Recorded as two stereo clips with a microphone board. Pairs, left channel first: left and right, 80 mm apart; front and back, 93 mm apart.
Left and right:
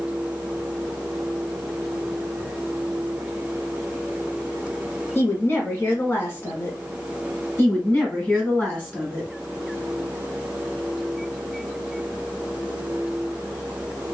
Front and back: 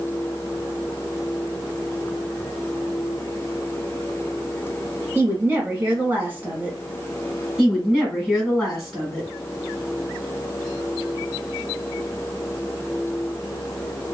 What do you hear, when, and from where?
5.2 s a woman speaking: 125° left, 1.3 m
7.6 s a woman speaking: 90° left, 1.6 m